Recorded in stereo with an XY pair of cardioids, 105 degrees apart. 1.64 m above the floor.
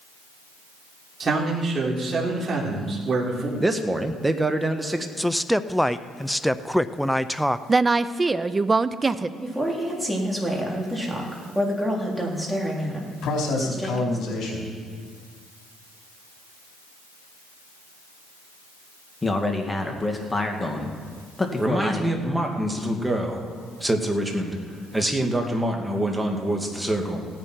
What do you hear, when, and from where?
1.2 s a man speaking: 35° right, 4 m
3.6 s a man speaking: 15° right, 1.3 m
5.2 s a man speaking: straight ahead, 0.6 m
7.7 s a woman speaking: 25° right, 0.6 m
9.4 s a woman speaking: 5° right, 3.5 m
13.2 s a man speaking: 65° left, 4.5 m
19.2 s a man speaking: 15° left, 2.5 m
21.6 s a man speaking: 10° right, 2.5 m